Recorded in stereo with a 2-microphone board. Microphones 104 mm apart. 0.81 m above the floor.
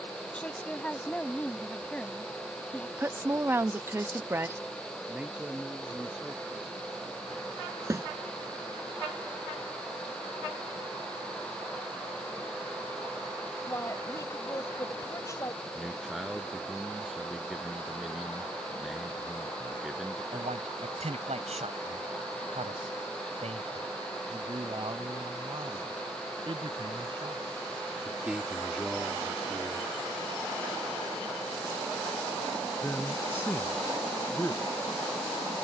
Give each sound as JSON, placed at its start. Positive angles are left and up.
{"t": 0.3, "sound": "a woman speaking", "side_deg": 10}
{"t": 3.0, "sound": "a woman speaking", "side_deg": -25}
{"t": 5.1, "sound": "a man speaking", "side_deg": -10}
{"t": 7.9, "sound": "a snare drum", "side_deg": -25}
{"t": 13.7, "sound": "a woman speaking", "side_deg": 30}
{"t": 15.8, "sound": "a man speaking", "side_deg": 0}
{"t": 20.3, "sound": "a man speaking", "side_deg": -85}
{"t": 24.3, "sound": "a man speaking", "side_deg": -50}
{"t": 28.0, "sound": "a man speaking", "side_deg": -10}
{"t": 32.8, "sound": "a man speaking", "side_deg": 20}